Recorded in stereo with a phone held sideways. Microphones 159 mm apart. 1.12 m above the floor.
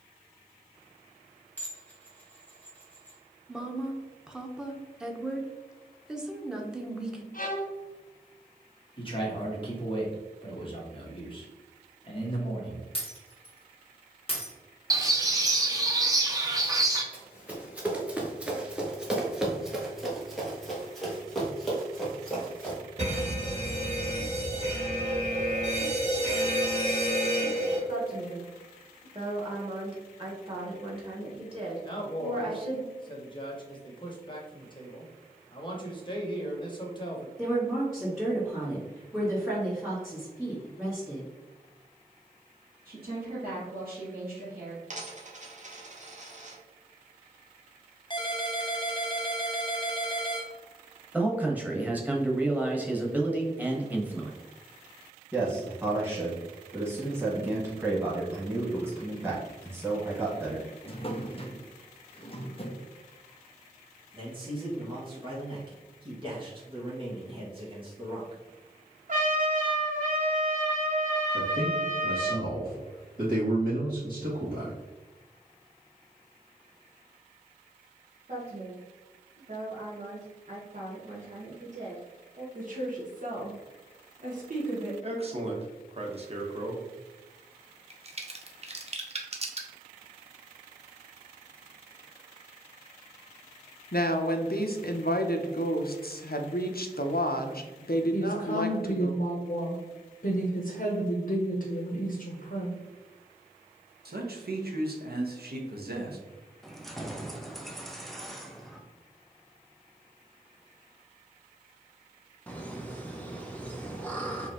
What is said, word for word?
Mama, Papa, Edward, is there nothing we can... He tried hard to keep away, but it was of no use. And in the morning... Though Armand, I thought at one time that you did. Now, or I should... said the judge as they pushed back from the table. I want you to stay here in this hotel. There were marks of dirt upon it, where the friendly fox's feet rested. She turned her back while she arranged her hair. The whole country has come to realize his ability and influence. Yes, I thought I should, but as soon as I began to pray about it, I knew it was coming back, and so I got better. Then seizing Moss by the neck, he dashed the remaining heads against the rock. I think myself that they were minnows and stickleback. Loved me, though Armand, I thought at one time that he did. Of the church itself. I speak of it. Excellent, cried the Scarecrow. Now, when these invited ghosts had reached the lodge, they did He's not like to go. Marmois, beneath his heavenly dignity of an Eastern prince. Such features as she possessed.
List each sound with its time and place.
1.6 s dishes clattering: 10° left (ahead or behind), 1.1 m
3.5 s a woman speaking: 5° right (ahead or behind), 0.7 m
7.3 s a violin: 60° left (ahead or behind), 0.8 m
9.0 s a man speaking: 35° left (ahead or behind), 1.5 m
12.9 s breaking glass: 35° left (ahead or behind), 1.2 m
14.9 s a bird: 20° right (ahead or behind), 0.7 m
17.1 s running footsteps: 10° right (ahead or behind), 1.3 m; by 22.8 s 5° left (ahead or behind), 2.5 m
23.0 s a fire alarm: 45° right (ahead or behind), 1.8 m
27.9 s a woman speaking: 35° right (ahead or behind), 1.4 m
31.8 s a man speaking: 30° left (ahead or behind), 1.1 m
37.4 s a woman speaking: 5° right (ahead or behind), 2 m
42.9 s a woman speaking: 70° right (ahead or behind), 1.6 m
44.9 s a dropped coin: 50° right (ahead or behind), 1.0 m
48.1 s a ringtone: 30° left (ahead or behind), 0.8 m
51.1 s a man speaking: 10° right (ahead or behind), 1.0 m
55.3 s a man speaking: 15° right (ahead or behind), 1.4 m
60.8 s a drawer: 35° left (ahead or behind), 0.6 m
64.1 s a man speaking: 35° right (ahead or behind), 1.6 m
69.1 s a trumpet: 55° right (ahead or behind), 1.3 m
71.3 s a man speaking: 70° right (ahead or behind), 1.9 m
78.3 s a woman speaking: 50° right (ahead or behind), 1.2 m
82.5 s a woman speaking: 55° right (ahead or behind), 1.0 m
85.0 s a man speaking: 40° right (ahead or behind), 0.9 m
87.9 s a crack: 40° right (ahead or behind), 0.7 m
93.9 s a woman speaking: 75° left (ahead or behind), 0.6 m
98.1 s a woman speaking: 65° left (ahead or behind), 0.7 m
104.0 s a man speaking: 80° right, 0.9 m
106.6 s keys jangling: centre (ahead or behind), 0.6 m
112.5 s laughter: 10° left (ahead or behind), 0.8 m